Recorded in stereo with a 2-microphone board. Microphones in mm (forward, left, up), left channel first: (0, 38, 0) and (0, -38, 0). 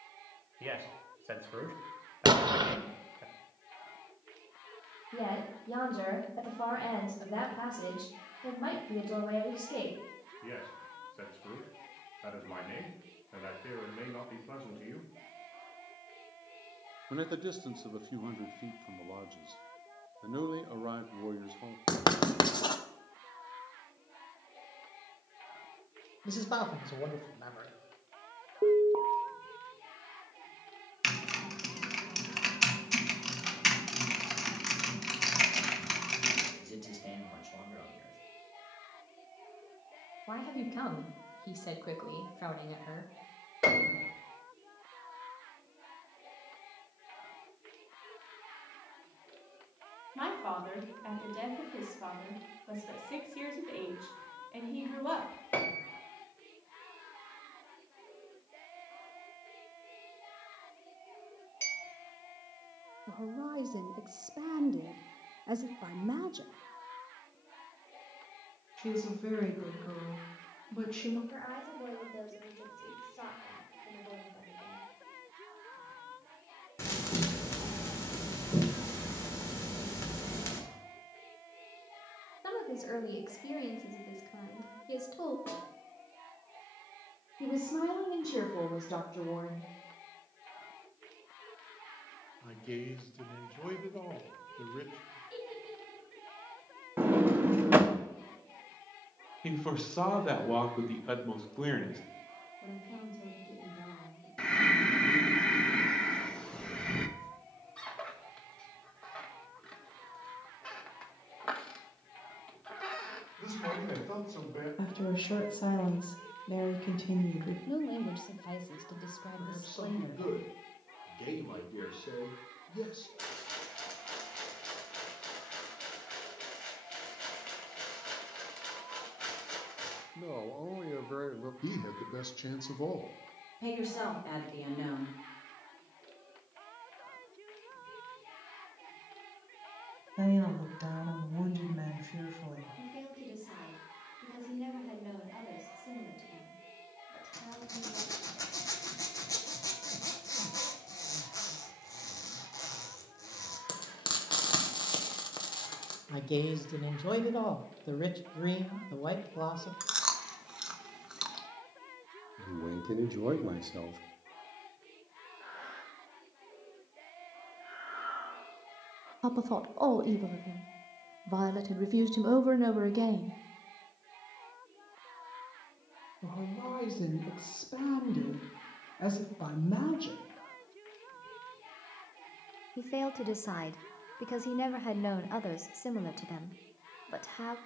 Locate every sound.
0.6 s a man speaking: 25° right (ahead or behind), 1.4 m
2.2 s an explosion: 60° right (ahead or behind), 0.9 m
5.1 s a woman speaking: 60° left (ahead or behind), 2 m
10.4 s a man speaking: 15° left (ahead or behind), 1.3 m
17.1 s a man speaking: 70° right (ahead or behind), 0.5 m
21.9 s writing: 70° left (ahead or behind), 0.6 m
26.2 s a man speaking: 60° left (ahead or behind), 1.2 m
28.6 s an alarm: 75° right (ahead or behind), 0.7 m
31.0 s typing on a keyboard: 5° left (ahead or behind), 1.1 m
36.6 s a man speaking: centre (ahead or behind), 1.9 m
40.3 s a woman speaking: 50° left (ahead or behind), 1.6 m
43.6 s a piano: 5° right (ahead or behind), 3 m
50.1 s a woman speaking: 5° right (ahead or behind), 4 m
55.5 s a piano: 25° left (ahead or behind), 1.0 m
61.6 s a clink: 30° left (ahead or behind), 2.5 m
63.1 s a woman speaking: 60° right (ahead or behind), 0.5 m
68.8 s a woman speaking: 10° left (ahead or behind), 1.9 m
71.3 s a woman speaking: 40° left (ahead or behind), 4.5 m
76.8 s a thud: 35° left (ahead or behind), 1.9 m
82.4 s a woman speaking: 50° left (ahead or behind), 1.7 m
85.5 s a snare drum: 25° left (ahead or behind), 3 m
87.4 s a woman speaking: 45° left (ahead or behind), 1.5 m
92.4 s a man speaking: 15° left (ahead or behind), 1.2 m
95.3 s a giggle: centre (ahead or behind), 4 m
97.0 s a sliding door: 25° right (ahead or behind), 0.8 m
99.4 s a man speaking: 10° left (ahead or behind), 1.3 m
102.6 s a woman speaking: 50° left (ahead or behind), 2.5 m
104.4 s breathing: 10° left (ahead or behind), 0.9 m
107.2 s a squeak: 10° left (ahead or behind), 1.1 m
113.4 s a man speaking: 40° left (ahead or behind), 4.5 m
114.8 s a woman speaking: 85° left, 1.3 m
117.7 s a woman speaking: 75° left (ahead or behind), 0.7 m
119.4 s a man speaking: 85° left, 1.7 m
123.2 s a rattle: 15° left (ahead or behind), 2.5 m
130.2 s a man speaking: 5° right (ahead or behind), 0.6 m
131.6 s a man speaking: 55° left (ahead or behind), 0.8 m
133.6 s a woman speaking: 40° left (ahead or behind), 2.5 m
140.2 s a woman speaking: 35° right (ahead or behind), 1.6 m
142.8 s a woman speaking: 5° right (ahead or behind), 4 m
147.3 s a zipper: 45° left (ahead or behind), 1.1 m
153.7 s frying: 70° left (ahead or behind), 1.1 m
156.1 s a man speaking: 65° left (ahead or behind), 0.8 m
159.8 s chewing: 10° right (ahead or behind), 0.8 m
162.4 s a man speaking: 60° right (ahead or behind), 0.7 m
165.4 s breathing: 10° left (ahead or behind), 1.9 m
169.2 s a woman speaking: 50° right (ahead or behind), 0.6 m
176.2 s a woman speaking: 80° left, 1.3 m
182.8 s a woman speaking: 30° left (ahead or behind), 0.5 m